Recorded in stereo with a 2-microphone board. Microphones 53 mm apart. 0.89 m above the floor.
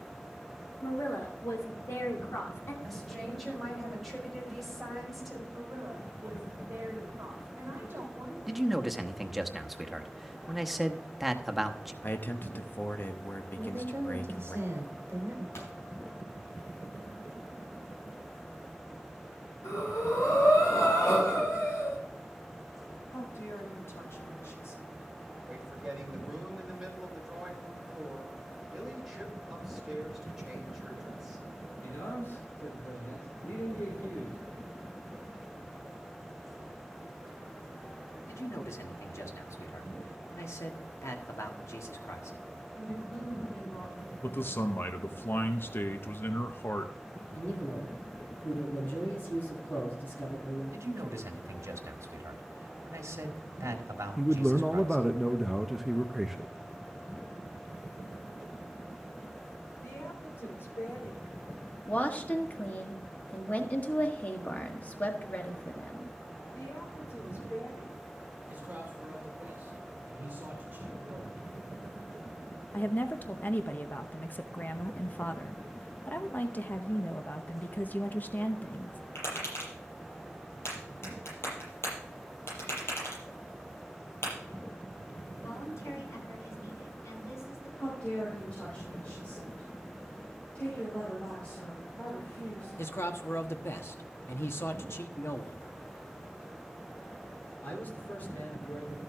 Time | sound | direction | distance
0.8 | a woman speaking | 85° left | 2 m
2.8 | a woman speaking | centre (ahead or behind) | 5.5 m
5.5 | a woman speaking | 45° right (ahead or behind) | 3 m
8.5 | a man speaking | 5° right (ahead or behind) | 0.9 m
12.0 | a man speaking | 40° left (ahead or behind) | 1.0 m
13.6 | a woman speaking | 55° right (ahead or behind) | 2.5 m
15.5 | a pop | 60° left (ahead or behind) | 4 m
19.6 | breathing | 65° left (ahead or behind) | 7.5 m
23.1 | a woman speaking | 60° left (ahead or behind) | 4.5 m
25.5 | a man speaking | 5° right (ahead or behind) | 4 m
31.8 | a man speaking | 50° left (ahead or behind) | 3.5 m
38.3 | a man speaking | 70° left (ahead or behind) | 1.8 m
42.8 | a woman speaking | 10° left (ahead or behind) | 6.5 m
44.2 | a man speaking | 45° left (ahead or behind) | 0.7 m
47.4 | a man speaking | 35° left (ahead or behind) | 7 m
50.7 | a man speaking | 80° right | 1.7 m
54.2 | a man speaking | 5° right (ahead or behind) | 0.6 m
59.8 | a woman speaking | 50° left (ahead or behind) | 3.5 m
61.9 | a woman speaking | 30° left (ahead or behind) | 1.5 m
66.5 | a woman speaking | 55° left (ahead or behind) | 5.5 m
68.5 | a man speaking | 35° right (ahead or behind) | 2.5 m
72.7 | a woman speaking | 35° left (ahead or behind) | 0.8 m
79.2 | tapping | 55° left (ahead or behind) | 6.5 m
85.4 | a woman speaking | 65° left (ahead or behind) | 7.5 m
87.8 | a woman speaking | 25° left (ahead or behind) | 4.5 m
92.8 | a man speaking | 55° left (ahead or behind) | 1.1 m
97.6 | a man speaking | 35° left (ahead or behind) | 3 m